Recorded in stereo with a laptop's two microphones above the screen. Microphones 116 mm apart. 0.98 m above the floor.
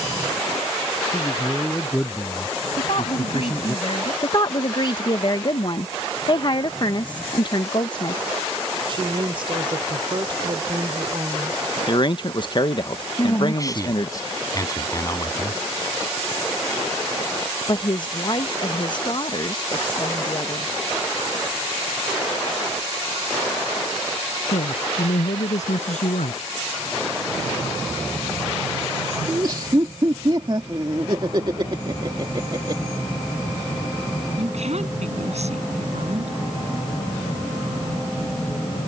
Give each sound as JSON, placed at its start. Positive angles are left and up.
{"t": 1.1, "sound": "a man speaking", "side_deg": 15}
{"t": 2.8, "sound": "a woman speaking", "side_deg": 50}
{"t": 4.2, "sound": "a woman speaking", "side_deg": 40}
{"t": 8.9, "sound": "a woman speaking", "side_deg": -45}
{"t": 11.9, "sound": "a man speaking", "side_deg": 40}
{"t": 13.2, "sound": "a man speaking", "side_deg": 30}
{"t": 17.7, "sound": "a woman speaking", "side_deg": 40}
{"t": 24.5, "sound": "a man speaking", "side_deg": 85}
{"t": 29.3, "sound": "laughter", "side_deg": -40}
{"t": 34.4, "sound": "a woman speaking", "side_deg": -70}